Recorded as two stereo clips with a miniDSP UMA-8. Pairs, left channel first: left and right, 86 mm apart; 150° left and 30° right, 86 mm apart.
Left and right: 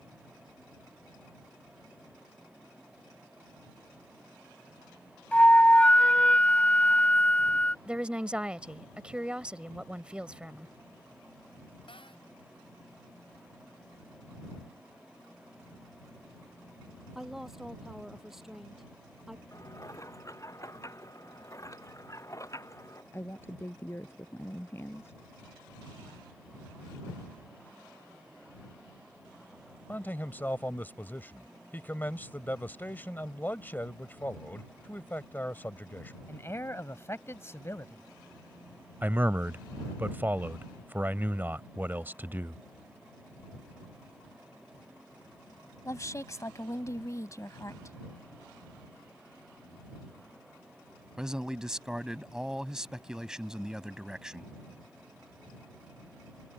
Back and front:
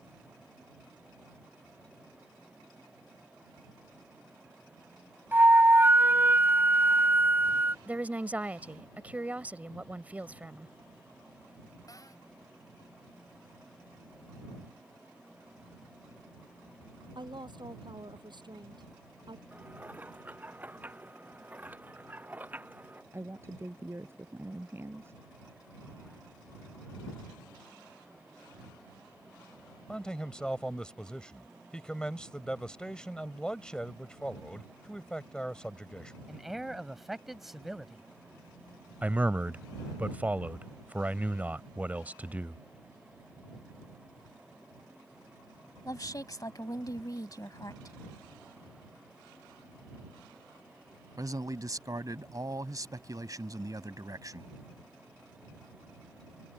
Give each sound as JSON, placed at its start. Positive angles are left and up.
{"t": 5.3, "sound": "a flute", "azimuth_deg": 20}
{"t": 7.8, "sound": "a woman speaking", "azimuth_deg": -40}
{"t": 11.9, "sound": "a cupboard door", "azimuth_deg": 100}
{"t": 17.1, "sound": "a woman speaking", "azimuth_deg": -5}
{"t": 19.5, "sound": "dishes clattering", "azimuth_deg": 40}
{"t": 23.1, "sound": "a woman speaking", "azimuth_deg": 30}
{"t": 29.9, "sound": "a man speaking", "azimuth_deg": 85}
{"t": 36.3, "sound": "a man speaking", "azimuth_deg": 55}
{"t": 39.0, "sound": "a man speaking", "azimuth_deg": -70}
{"t": 45.9, "sound": "a woman speaking", "azimuth_deg": 130}
{"t": 51.2, "sound": "a man speaking", "azimuth_deg": -10}